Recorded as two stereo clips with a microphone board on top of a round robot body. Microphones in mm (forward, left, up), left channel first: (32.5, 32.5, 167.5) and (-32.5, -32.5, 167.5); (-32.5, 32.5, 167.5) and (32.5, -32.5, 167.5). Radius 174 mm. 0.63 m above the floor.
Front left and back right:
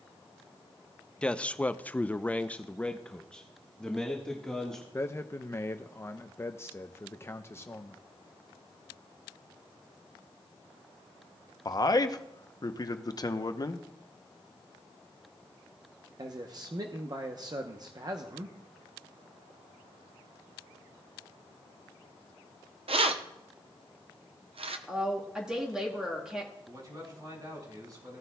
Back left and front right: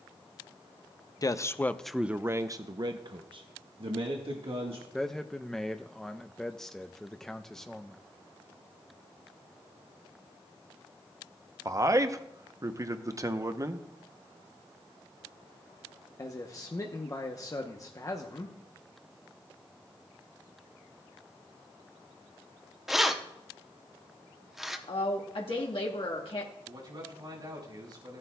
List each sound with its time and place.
1.2 s a man speaking: 120° left, 0.7 m; by 4.8 s 40° right, 1.8 m
4.9 s a man speaking: 55° left, 0.8 m
11.7 s a man speaking: 5° left, 0.9 m
16.2 s a man speaking: 175° right, 0.9 m
22.9 s keys jangling: 130° right, 0.8 m
24.9 s a woman speaking: 140° left, 1.8 m
26.6 s a man speaking: 85° right, 6 m